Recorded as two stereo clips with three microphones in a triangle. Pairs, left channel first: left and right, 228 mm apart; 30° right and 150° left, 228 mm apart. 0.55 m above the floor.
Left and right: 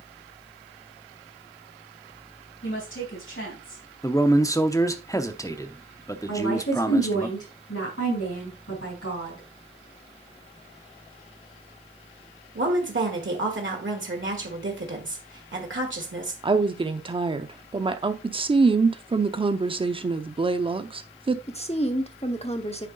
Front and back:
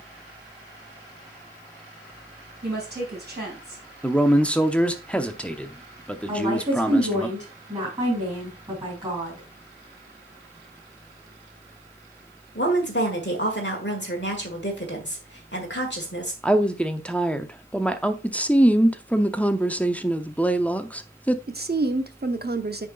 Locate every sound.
2.6 s a woman speaking: 110° left, 4.5 m
4.0 s a man speaking: 45° left, 0.7 m
6.3 s a woman speaking: 85° left, 4 m
12.6 s a woman speaking: 65° right, 1.6 m
16.4 s a woman speaking: 110° right, 0.6 m
18.2 s a woman speaking: 105° right, 0.6 m
21.5 s a woman speaking: 140° left, 0.9 m